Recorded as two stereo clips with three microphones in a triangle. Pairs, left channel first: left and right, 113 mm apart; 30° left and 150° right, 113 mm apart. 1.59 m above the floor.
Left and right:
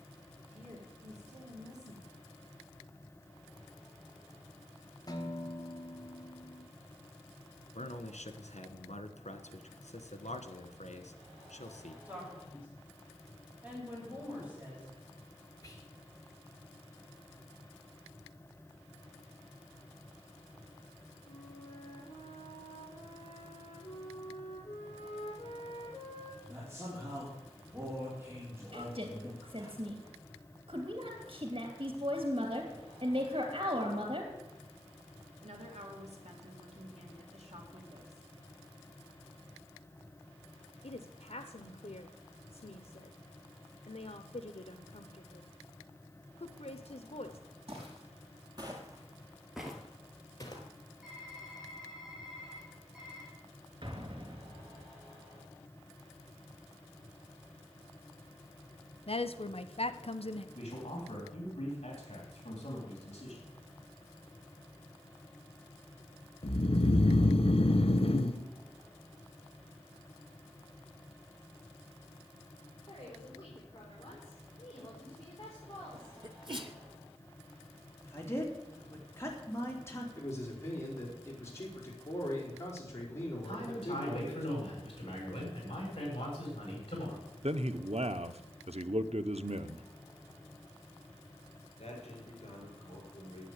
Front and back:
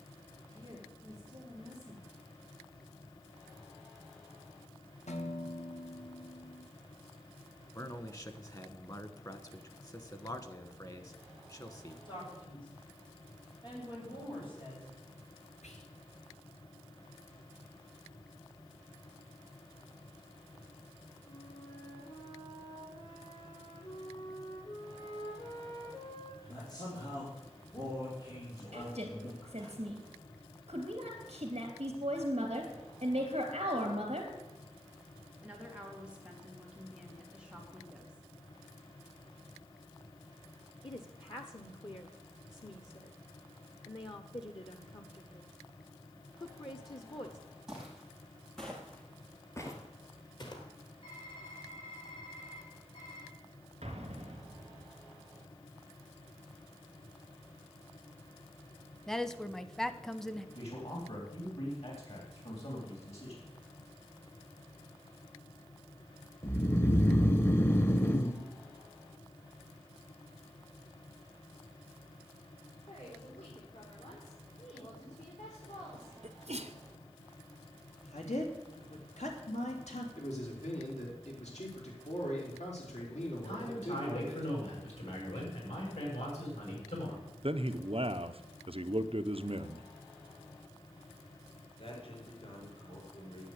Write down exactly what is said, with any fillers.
Vern only shook his head and muttered threats which consisted largely of the phrase, "She'll see." Socrates. And when Homer says, that somehow war kings are... It didn't, said Sneak. Could we not kidnap these boys' mother and make her our mother? Another hour was spent in looking in at the shop windows. It is passing clear, Smee said, and they all fidgeted uncomfortably. Cook raised his voice. That is where my fat comes in. We shall offer a few brief extracts from some of these decisions. There is a week, brother once. He welcomed to be festivals. I did? It would cut my tongue. It was his opinion that it was cheaper to quarry and concentrate lean over. Time time wait for no man, Mister Maggerwit, and my friend wants his money tomorrow. Then he laughed as he looked at his men. That just begun coaxingly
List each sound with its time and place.
0.5 s a woman speaking: 90° right, 2 m
5.1 s a guitar: 35° left, 1.2 m
7.8 s a man speaking: 90° left, 1.2 m
12.1 s a man speaking: 15° right, 7 m
15.6 s whispering: 30° left, 2.5 m
21.3 s a flute: 70° left, 4 m
26.4 s a man speaking: 20° right, 3.5 m
28.7 s a woman speaking: 125° right, 3 m
35.4 s a woman speaking: 70° right, 3 m
40.8 s a woman speaking: 75° left, 0.8 m
47.7 s footsteps: 65° right, 3.5 m; by 50.6 s 60° left, 2 m
51.0 s typing on a keyboard: 10° right, 6.5 m
53.8 s an explosion: 130° right, 2.5 m
59.1 s a woman speaking: 115° left, 0.7 m
60.5 s a man speaking: 60° left, 3.5 m
66.4 s snoring: 95° left, 0.8 m
72.9 s a woman speaking: 35° left, 4.5 m
76.2 s a sneeze: 135° right, 0.7 m
78.0 s a woman speaking: 25° left, 2.5 m
80.2 s a man speaking: 25° left, 4.5 m
83.5 s a man speaking: 50° left, 6.5 m
87.4 s a man speaking: 115° right, 0.7 m
91.8 s a man speaking: 65° left, 6.5 m